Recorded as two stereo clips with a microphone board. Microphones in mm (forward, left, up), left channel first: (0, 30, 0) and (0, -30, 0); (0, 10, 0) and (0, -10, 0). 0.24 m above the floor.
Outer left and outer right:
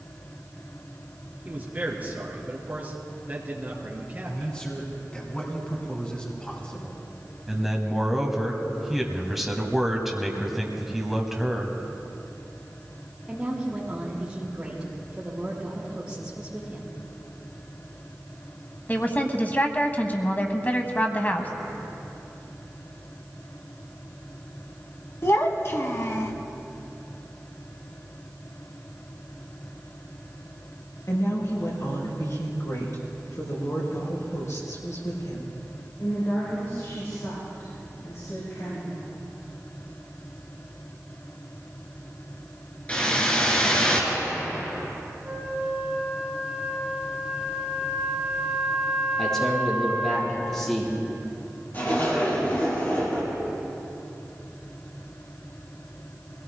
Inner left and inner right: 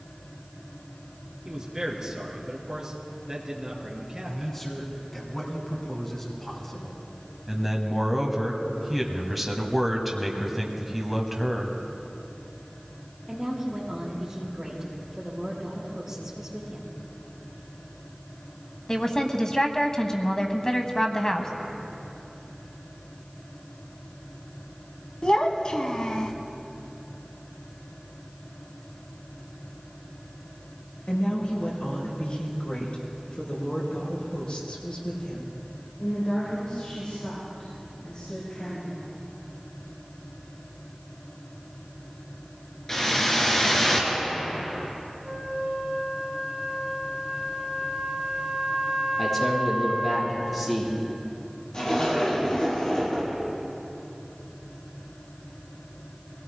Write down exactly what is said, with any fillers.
He was very sorry, but of course, that did not bring the cat back. Sir, that what you propose is impossible. And then, moreover, he had never said a word to make her think that he loved her. And now he went on and became great, for the Lord God of hosts was with him. They were sent to distract our attention while their Confederates robbed the house. Okay. And now he went on and became great, for the Lord God of hosts was with him. In the darkness she stopped and stood trembling. I turned and looked back at the sea.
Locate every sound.
1.4 s a man speaking: 30° right (ahead or behind), 3 m
4.2 s a man speaking: 20° left (ahead or behind), 2.5 m
7.5 s a man speaking: 5° right (ahead or behind), 1.3 m
13.3 s a woman speaking: 15° right (ahead or behind), 5 m
18.9 s a woman speaking: 30° left (ahead or behind), 1.2 m
25.2 s a child speaking: 45° left (ahead or behind), 1.3 m
31.1 s a woman speaking: 65° left (ahead or behind), 5 m
36.0 s a woman speaking: 50° left (ahead or behind), 6 m
42.9 s a whoosh: 20° left (ahead or behind), 2 m
45.2 s a flute: 15° right (ahead or behind), 6.5 m
49.2 s a man speaking: 10° left (ahead or behind), 6 m
51.7 s a zipper: 35° left (ahead or behind), 4.5 m